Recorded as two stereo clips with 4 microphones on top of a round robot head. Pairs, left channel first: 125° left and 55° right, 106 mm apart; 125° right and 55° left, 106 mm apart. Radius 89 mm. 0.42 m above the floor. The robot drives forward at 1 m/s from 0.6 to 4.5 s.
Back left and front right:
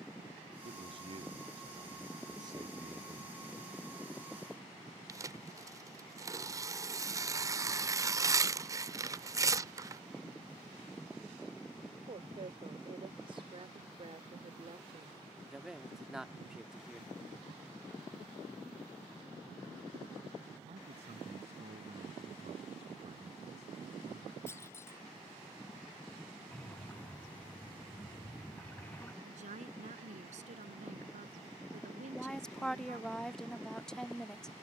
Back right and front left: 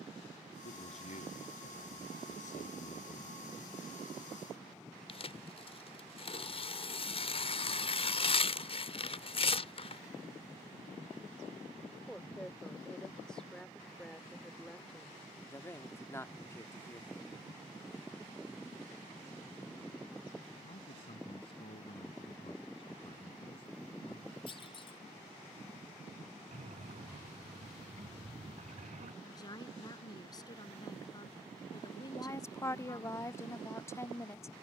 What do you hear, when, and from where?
0.7 s a man speaking: 95° right; by 3.5 s 120° right
5.1 s tearing paper: 110° right
12.1 s a woman speaking: 40° right
15.5 s a man speaking: 135° right
20.6 s a man speaking: 85° right
24.5 s a clunk: 170° right
26.5 s breathing: 50° left
29.2 s a woman speaking: 65° right
32.1 s a woman speaking: 160° right